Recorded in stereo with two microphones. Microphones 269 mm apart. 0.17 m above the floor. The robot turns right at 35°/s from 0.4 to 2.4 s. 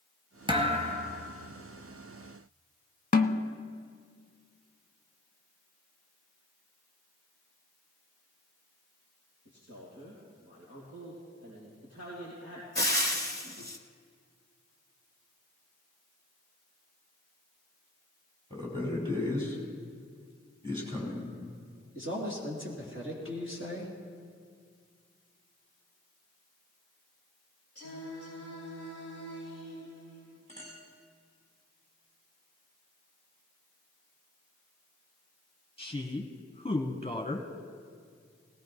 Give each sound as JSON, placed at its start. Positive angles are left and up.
{"t": 0.5, "sound": "a thud", "side_deg": -20, "distance_m": 1.2}
{"t": 3.1, "sound": "a snare drum", "side_deg": 35, "distance_m": 0.6}
{"t": 9.4, "sound": "a man speaking", "side_deg": -70, "distance_m": 3.5}
{"t": 12.8, "sound": "frying", "side_deg": -40, "distance_m": 1.1}
{"t": 18.5, "sound": "a man speaking", "side_deg": -20, "distance_m": 5.0}
{"t": 21.9, "sound": "a man speaking", "side_deg": -50, "distance_m": 3.0}
{"t": 27.8, "sound": "singing", "side_deg": -70, "distance_m": 5.5}
{"t": 30.5, "sound": "a clink", "side_deg": -25, "distance_m": 6.5}
{"t": 35.8, "sound": "a woman speaking", "side_deg": 20, "distance_m": 1.4}